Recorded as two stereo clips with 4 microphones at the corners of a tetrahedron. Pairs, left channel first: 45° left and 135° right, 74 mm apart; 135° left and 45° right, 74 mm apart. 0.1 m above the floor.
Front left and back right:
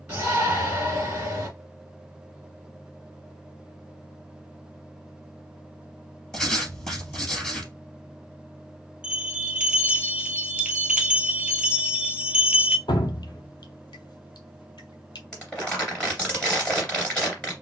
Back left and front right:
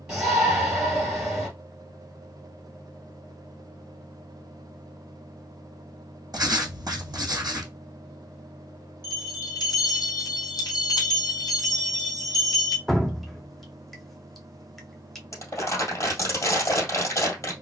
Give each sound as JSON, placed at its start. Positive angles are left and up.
{"t": 0.1, "sound": "a shout", "azimuth_deg": -85, "distance_m": 1.8}
{"t": 6.3, "sound": "writing", "azimuth_deg": -40, "distance_m": 2.5}
{"t": 9.0, "sound": "a bell", "azimuth_deg": 150, "distance_m": 0.7}
{"t": 12.9, "sound": "dripping", "azimuth_deg": 45, "distance_m": 0.7}
{"t": 15.3, "sound": "crumpling", "azimuth_deg": 115, "distance_m": 2.5}